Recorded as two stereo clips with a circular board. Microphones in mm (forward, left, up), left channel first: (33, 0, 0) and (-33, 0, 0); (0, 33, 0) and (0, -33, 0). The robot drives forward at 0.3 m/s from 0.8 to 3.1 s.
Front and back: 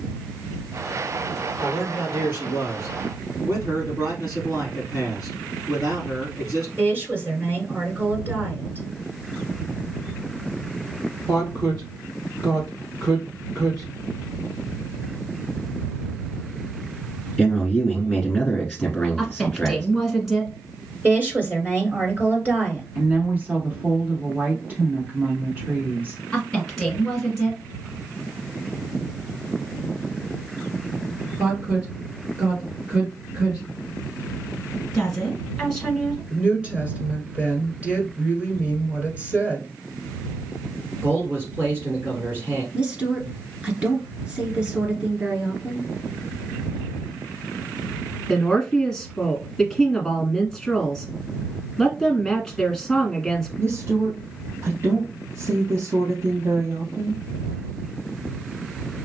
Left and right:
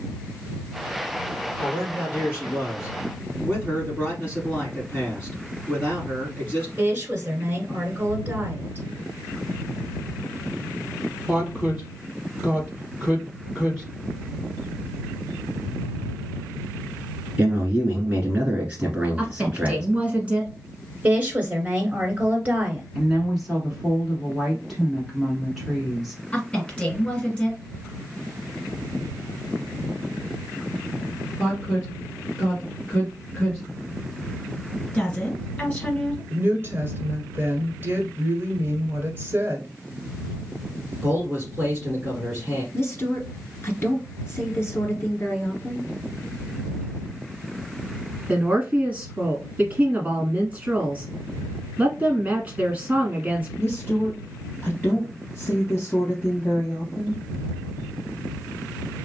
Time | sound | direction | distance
1.6 | a man speaking | 145° left | 2.5 m
6.8 | a woman speaking | 140° right | 1.5 m
11.3 | a woman speaking | 170° left | 2.5 m
17.4 | a man speaking | 55° right | 1.3 m
19.2 | a woman speaking | 90° right | 1.1 m
21.0 | a woman speaking | 140° right | 1.5 m
22.9 | a woman speaking | 170° right | 1.1 m
26.3 | a woman speaking | 75° left | 1.7 m
31.4 | a woman speaking | 160° left | 1.8 m
34.9 | a woman speaking | 75° left | 1.5 m
36.3 | a woman speaking | 125° right | 1.3 m
41.0 | a man speaking | 160° right | 1.7 m
42.7 | a woman speaking | 120° left | 1.7 m
48.3 | a woman speaking | 70° right | 1.2 m
53.6 | a woman speaking | 135° left | 2 m